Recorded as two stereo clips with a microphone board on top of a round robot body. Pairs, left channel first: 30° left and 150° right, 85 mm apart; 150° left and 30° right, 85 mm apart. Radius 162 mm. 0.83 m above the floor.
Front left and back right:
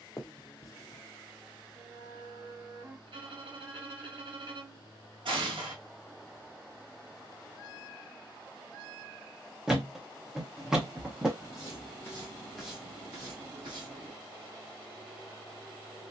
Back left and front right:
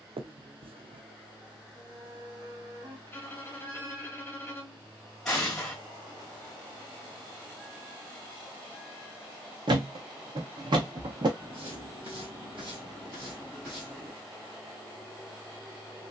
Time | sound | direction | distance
0.2 | a finger snap | 25° right | 0.5 m
1.8 | a flute | 80° right | 1.9 m
3.1 | a violin | 145° right | 1.7 m
5.2 | an explosion | 125° right | 1.9 m
9.7 | a thud | 65° right | 0.5 m
11.4 | footsteps | 20° right | 1.4 m